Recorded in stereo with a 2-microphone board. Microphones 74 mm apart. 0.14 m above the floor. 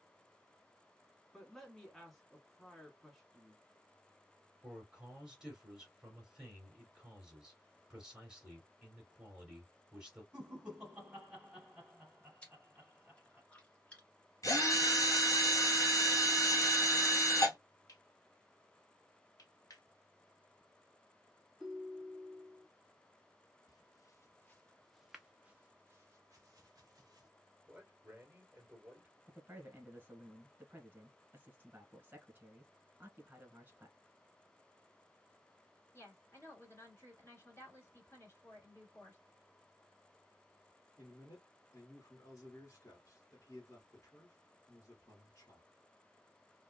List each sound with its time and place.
1.3 s a man speaking: 5° left (ahead or behind), 1.5 m
4.6 s a man speaking: 10° right (ahead or behind), 3 m
10.3 s laughter: 15° right (ahead or behind), 3 m
12.4 s chewing: 15° left (ahead or behind), 1.2 m
14.4 s a drill: 45° left (ahead or behind), 1.3 m
17.9 s cutlery clinking: 50° left (ahead or behind), 1.3 m
21.6 s a ringtone: 5° right (ahead or behind), 1.9 m
23.7 s footsteps: 55° left (ahead or behind), 0.8 m; by 27.3 s 50° right (ahead or behind), 1.4 m
27.7 s a man speaking: 20° right (ahead or behind), 2.5 m
29.3 s a man speaking: 25° right (ahead or behind), 1.2 m
35.9 s a woman speaking: 35° left (ahead or behind), 2.0 m
41.0 s a man speaking: 40° left (ahead or behind), 1.4 m